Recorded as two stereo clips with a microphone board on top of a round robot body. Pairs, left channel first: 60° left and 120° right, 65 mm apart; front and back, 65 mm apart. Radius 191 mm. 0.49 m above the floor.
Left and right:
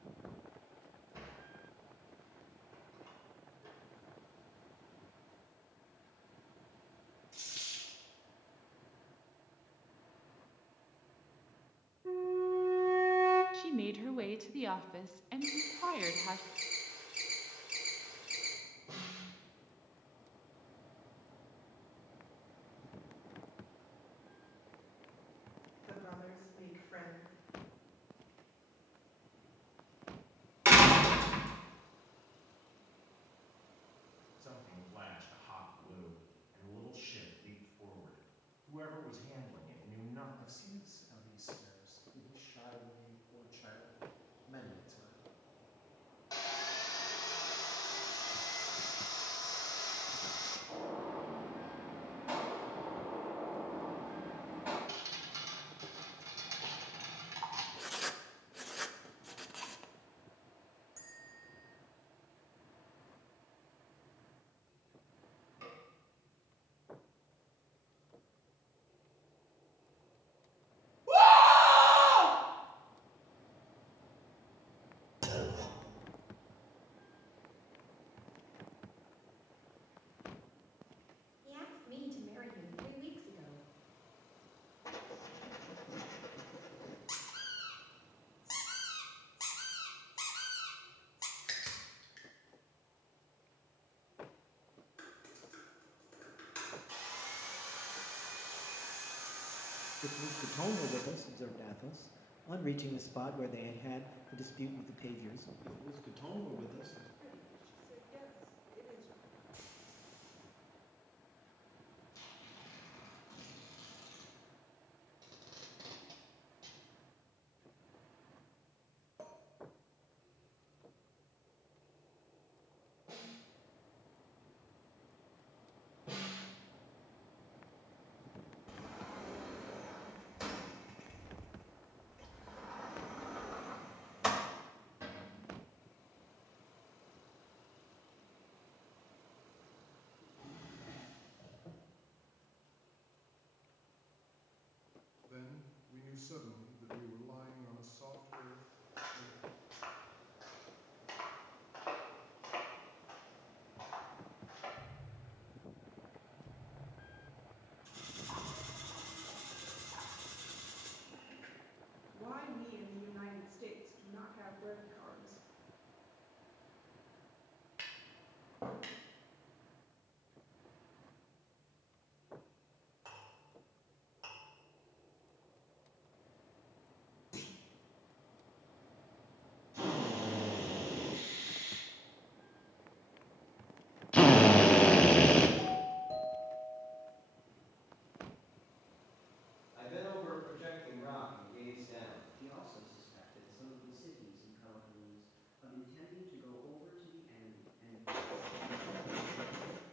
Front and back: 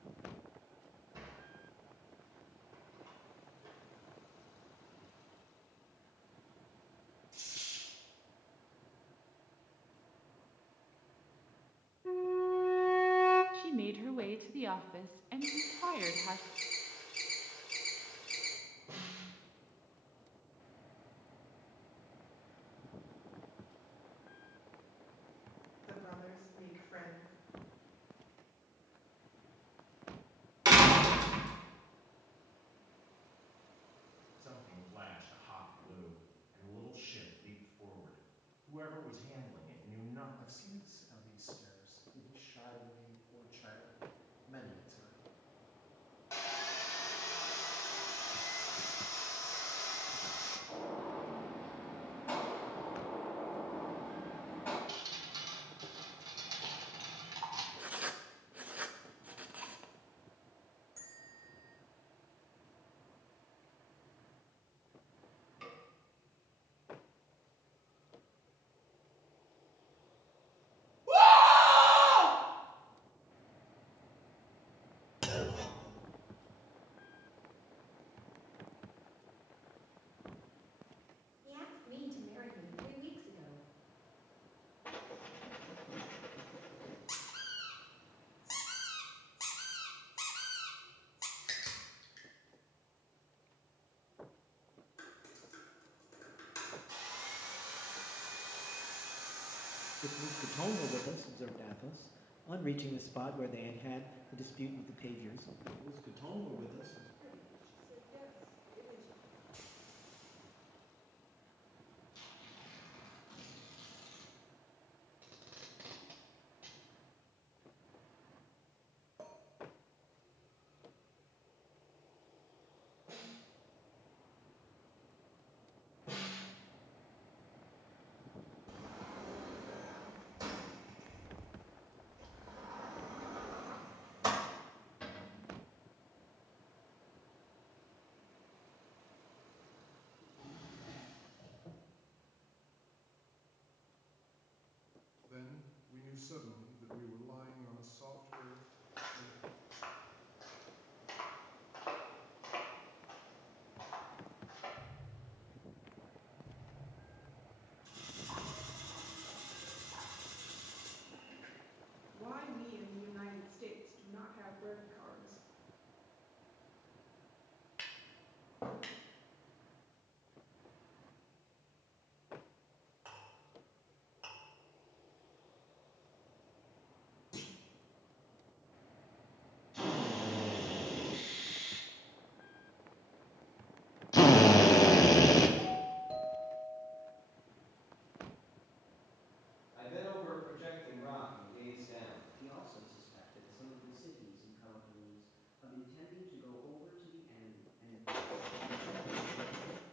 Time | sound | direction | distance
1.1 | a sliding door | 155° right | 1.6 m
7.3 | a dropped coin | 165° right | 3.5 m
12.1 | a flute | 75° right | 0.5 m
13.5 | a woman speaking | 175° left | 0.7 m
15.4 | an alarm | 60° right | 1.9 m
18.9 | a snare drum | 140° right | 4 m
25.9 | a woman speaking | 15° left | 2.5 m
30.6 | a door slam | 165° right | 1.4 m
34.4 | a man speaking | 140° right | 4 m
40.4 | a man speaking | 45° left | 2 m
46.3 | sawing | 45° left | 0.8 m
50.7 | a gunshot | 60° right | 3.5 m
54.9 | dripping | 165° right | 0.5 m
57.8 | writing | 155° left | 0.7 m
61.0 | a bell | 145° right | 2 m
65.6 | a snare drum | 95° right | 2.5 m
71.1 | a scream | 155° right | 1.8 m
75.2 | a clunk | 95° right | 0.5 m
81.4 | a woman speaking | 155° right | 4 m
84.8 | writing | 60° left | 0.9 m
87.1 | a squeak | 35° left | 0.6 m
91.4 | a crack | 20° right | 1.2 m
95.0 | typing on a keyboard | 10° right | 3.5 m
96.9 | sawing | 170° right | 2.5 m
100.0 | a man speaking | 40° left | 0.9 m
105.6 | a man speaking | 165° left | 2.5 m
107.2 | a woman speaking | 175° left | 3 m
109.5 | frying | 65° right | 3.5 m
112.1 | tearing paper | 20° left | 1.3 m
115.2 | tape being pulled | 115° right | 0.7 m
119.2 | a clink | 155° right | 1.6 m
123.1 | a snare drum | 140° right | 2 m
126.1 | a snare drum | 50° right | 2.5 m
128.7 | a sliding door | 155° left | 1.0 m
135.0 | a cupboard door | 75° right | 1.8 m
140.2 | a drawer | 5° left | 1.0 m
145.3 | a man speaking | 150° right | 1.6 m
148.3 | footsteps | 85° right | 1.1 m
154.8 | an explosion | 5° left | 1.0 m
157.8 | cutlery clinking | 170° right | 2.5 m
162.1 | a woman speaking | 120° right | 2 m
167.8 | tapping | 60° right | 0.6 m
173.1 | a clink | 125° right | 2.5 m
177.3 | a clunk | 20° left | 0.7 m
179.7 | a drill | 80° right | 3 m
184.1 | a drill | 10° right | 0.9 m
185.6 | a doorbell | 115° right | 2.5 m
189.8 | a man speaking | straight ahead | 4 m
192.3 | a man speaking | 25° right | 4 m
198.1 | writing | 65° right | 1.1 m